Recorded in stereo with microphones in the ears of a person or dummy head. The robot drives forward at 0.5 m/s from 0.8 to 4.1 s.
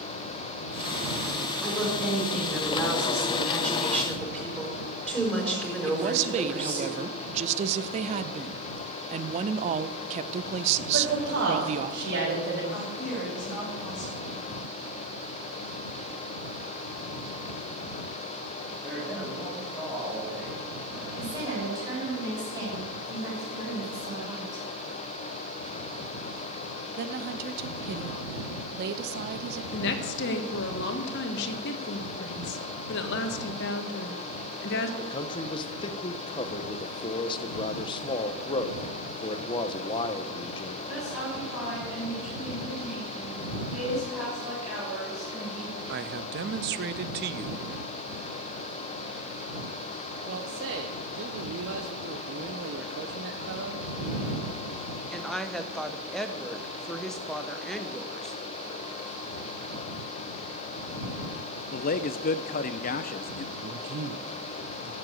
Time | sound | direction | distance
1.6 | a woman speaking | 5° right (ahead or behind) | 6.5 m
5.9 | a woman speaking | 40° right (ahead or behind) | 0.7 m
10.9 | a woman speaking | 75° right (ahead or behind) | 5 m
12.7 | a woman speaking | 5° right (ahead or behind) | 7.5 m
18.8 | a man speaking | centre (ahead or behind) | 3.5 m
21.1 | a woman speaking | 20° right (ahead or behind) | 6 m
27.0 | a woman speaking | 60° right (ahead or behind) | 1.0 m
29.7 | a woman speaking | 65° left (ahead or behind) | 1.6 m
35.0 | a man speaking | 30° left (ahead or behind) | 1.0 m
40.9 | a woman speaking | 15° right (ahead or behind) | 6.5 m
45.9 | a man speaking | 50° right (ahead or behind) | 0.6 m
50.3 | a man speaking | 65° right (ahead or behind) | 0.9 m
55.1 | a woman speaking | centre (ahead or behind) | 0.7 m
61.7 | a man speaking | 50° left (ahead or behind) | 0.6 m
63.5 | a man speaking | 50° right (ahead or behind) | 0.9 m